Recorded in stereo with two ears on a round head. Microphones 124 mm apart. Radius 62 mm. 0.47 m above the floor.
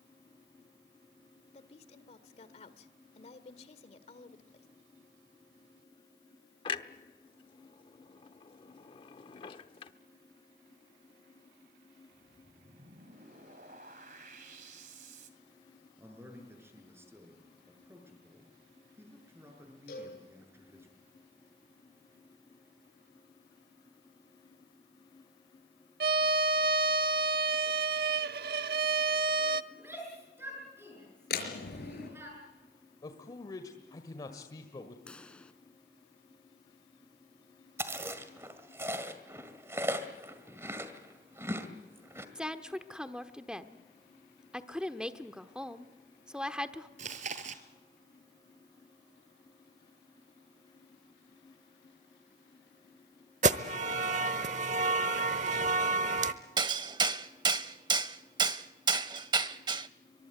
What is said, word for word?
That beast in the box got out, and I have been chasing it all over the place. On learning that she was still approachable, he looked her up immediately after his... Of Coleridge, I cannot speak, but with... Sanch would come off to bed. I couldn't make him go home, so I had to...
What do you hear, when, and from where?
1.5 s a woman speaking: 50° left (ahead or behind), 1.6 m
6.7 s a clunk: 40° left (ahead or behind), 0.9 m
12.1 s a whoosh: 65° right (ahead or behind), 2.5 m
16.0 s a man speaking: 20° right (ahead or behind), 6 m
19.9 s a cowbell: 75° left (ahead or behind), 9 m
26.0 s a violin: 80° right, 0.7 m
29.7 s a shout: 20° right (ahead or behind), 7 m
31.3 s a door slam: 85° left, 5 m
33.0 s a man speaking: 30° left (ahead or behind), 1.7 m
35.1 s a pop: 10° left (ahead or behind), 1.7 m
37.8 s chewing: 20° right (ahead or behind), 1.8 m
42.4 s a woman speaking: 5° right (ahead or behind), 1.0 m
47.0 s chewing: 60° right (ahead or behind), 1.8 m
53.4 s an alarm: 60° right (ahead or behind), 1.0 m
56.6 s hammering: 35° right (ahead or behind), 0.6 m